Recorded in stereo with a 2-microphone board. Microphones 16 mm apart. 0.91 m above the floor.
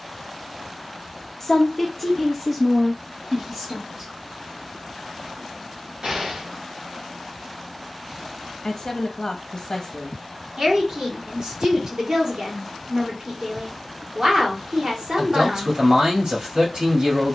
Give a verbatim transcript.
Some fifty paces more, and he stopped. At seven o'clock precisely. Harry King and student to the gills again, murmured Pete Daly. Wow, he has some Adults on. With the minds of thirteen-year-old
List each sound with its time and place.
1.4 s a woman speaking: 25° left (ahead or behind), 0.9 m; by 4.1 s 55° right (ahead or behind), 1.2 m
6.0 s an explosion: 80° right, 2.5 m
8.6 s a woman speaking: 45° left (ahead or behind), 1.3 m
10.6 s a woman speaking: 50° right (ahead or behind), 1.9 m
15.2 s a man speaking: 65° right (ahead or behind), 2.5 m